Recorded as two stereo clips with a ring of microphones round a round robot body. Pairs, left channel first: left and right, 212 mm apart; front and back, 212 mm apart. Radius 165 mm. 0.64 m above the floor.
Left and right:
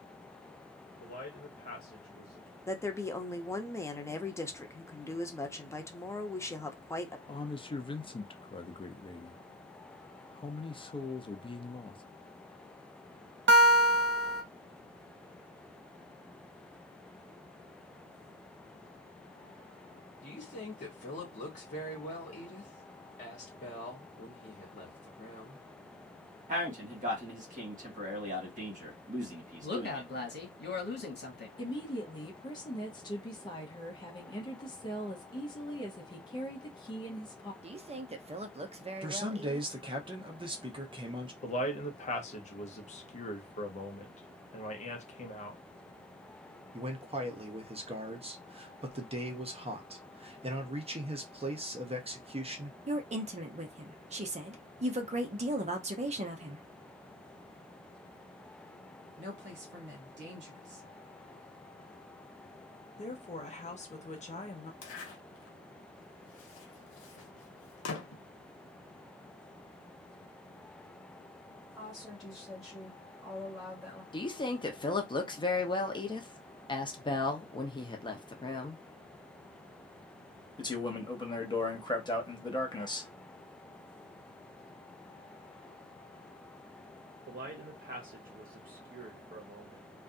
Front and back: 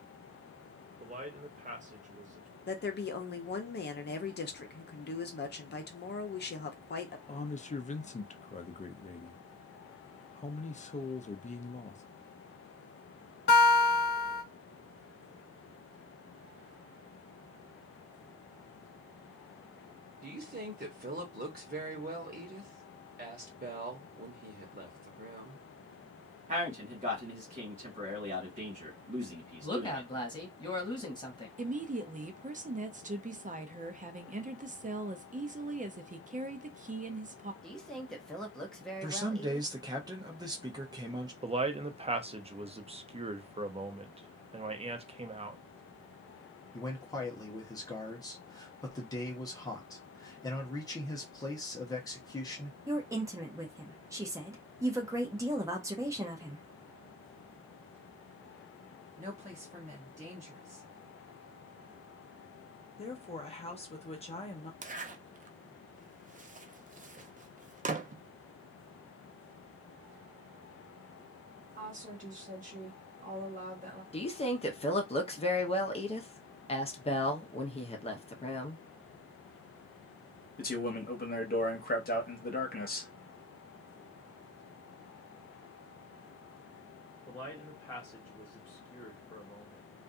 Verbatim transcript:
Why the passage was it? Let there be only one man in every district who can do as much, and by tomorrow we shall have quite a... Ah, Monsieur Vincent, cried the great lady, how many souls are being lost? Do you think that Philip looks very well, Edith? Asked Belle when he had left the room. Harrington had gotten his king temporarily out of danger, losing a piece. Look out, Blasey. You are losing something. Immediately, Percinet stood beside her, having entered the cell as easily as if he carried the key in his pocket. Do you think that Philip looks very well? For some days, the captain of the speaker came on. The light in the passage was obscured for a moment, and my aunt came out. He went quietly with his guards, but the day was hot, and on reaching his place of execution... You're intimate with him, she said. You've a great deal of observation of him. No place for men. Dangerous. Therefore, a house with which I am not... Ah, Sir Du Sentry, I'll allow that one. Do you think that Philip looks very well, Edith? Asked Belle when he had left the room. The two women opened their door and crept out into the darkness. The light in the passage was obscured for a moment,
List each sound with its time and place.
1.0 s a man speaking: 130° left, 1.1 m
2.7 s a woman speaking: 15° left, 0.8 m
7.3 s a man speaking: 35° left, 0.6 m
13.5 s a guitar: 50° right, 0.8 m
20.2 s a woman speaking: 145° left, 1.1 m
26.5 s a man speaking: 130° right, 1.5 m
29.6 s a woman speaking: 65° left, 1.6 m
31.6 s a woman speaking: 150° left, 0.7 m
37.6 s a woman speaking: 85° right, 0.6 m
39.0 s a man speaking: 130° right, 0.7 m
41.4 s a man speaking: 130° left, 0.7 m
46.7 s a man speaking: 55° right, 0.9 m
52.9 s a woman speaking: 115° right, 0.7 m
59.2 s a woman speaking: 125° right, 1.5 m
63.0 s a woman speaking: 50° left, 1.1 m
64.8 s a zipper: 120° left, 0.6 m
71.8 s a woman speaking: straight behind, 1.3 m
74.1 s a woman speaking: 35° left, 0.9 m
80.6 s a man speaking: 25° left, 1.2 m
87.3 s a man speaking: 70° right, 0.8 m